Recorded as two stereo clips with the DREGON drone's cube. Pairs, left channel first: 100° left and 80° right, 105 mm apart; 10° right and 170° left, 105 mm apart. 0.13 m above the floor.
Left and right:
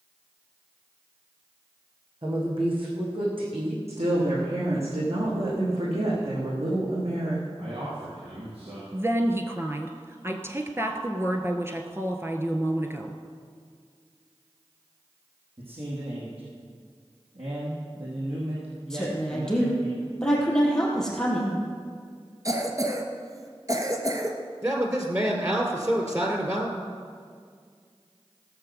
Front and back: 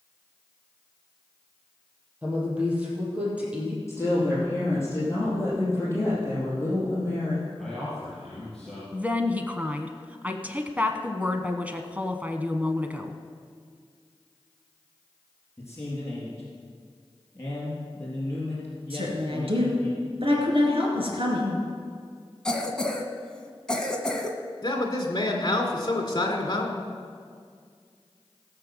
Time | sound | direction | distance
2.2 | a woman speaking | 110° right | 5 m
3.9 | a woman speaking | 75° right | 4.5 m
7.6 | a man speaking | 95° right | 4.5 m
8.9 | a woman speaking | 125° right | 1.2 m
15.6 | a man speaking | 75° right | 3.5 m
18.9 | a woman speaking | 175° right | 3.5 m
22.4 | a cough | 85° right | 1.8 m
24.6 | a man speaking | 35° right | 2 m